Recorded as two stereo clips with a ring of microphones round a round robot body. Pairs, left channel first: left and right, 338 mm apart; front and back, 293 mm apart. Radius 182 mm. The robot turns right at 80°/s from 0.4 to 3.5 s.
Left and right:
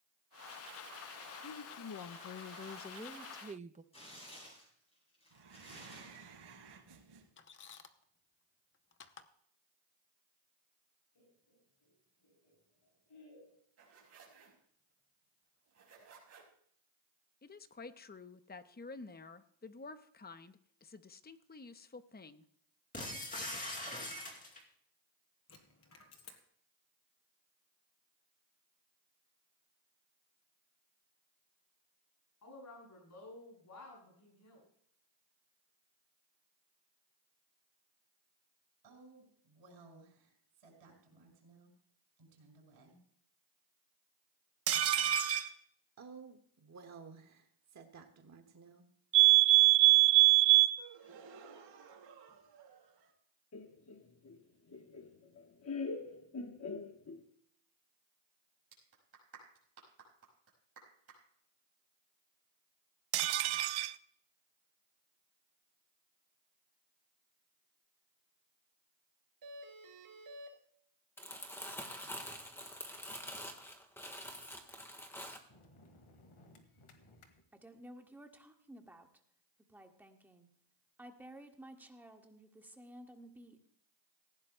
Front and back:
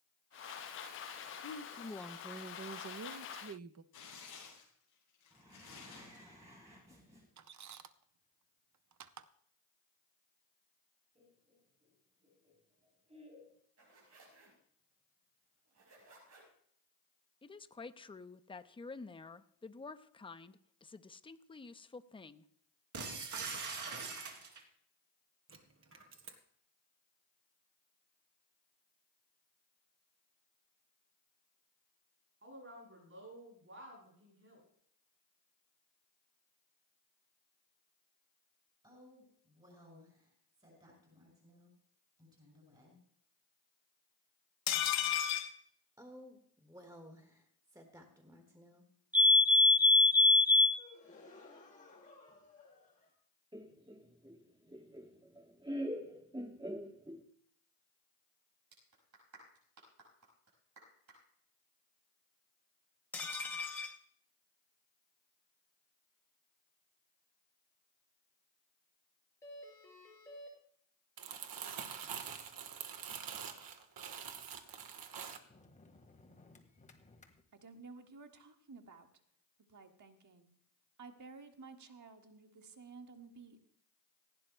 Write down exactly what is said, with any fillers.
You can walk over, there's a little table. It is quite true that here and there, the dwarf kind is a distinctly useful thing. All around were low, wild-looking hills. Oh, well, said Doctor Martineau, and turned away. Oh, well, said Doctor Martineau. I don't know what you are talking about, replied Thanking. I buried my child under the sand on the beach.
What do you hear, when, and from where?
1.4 s a woman speaking: 40° left, 0.7 m; by 3.8 s 155° right, 0.7 m
3.9 s tearing paper: 15° left, 9 m
5.3 s breathing: 105° right, 2.5 m
7.4 s a squeak: 150° left, 0.7 m
11.2 s laughter: 110° left, 8.5 m
13.8 s a zipper: 135° right, 5 m
17.4 s a woman speaking: 60° left, 0.7 m
22.9 s breaking glass: 160° left, 2.5 m
25.5 s a dropped coin: 140° left, 1.6 m
32.4 s a woman speaking: 135° left, 8.5 m
38.8 s a woman speaking: 105° right, 5.5 m
44.7 s dishes clattering: 40° right, 1.0 m
46.0 s a woman speaking: 105° right, 1.4 m
49.1 s a fire alarm: 95° right, 2.5 m
50.8 s a gasp: 70° right, 2 m
53.5 s laughter: 110° left, 1.1 m
58.7 s a clap: 140° right, 6 m
63.1 s dishes clattering: 85° right, 0.6 m
69.4 s a doorbell: 80° right, 3 m
71.2 s crumpling: 175° left, 1.4 m
75.5 s a bell: 65° left, 1.6 m
77.5 s a woman speaking: 175° right, 1.6 m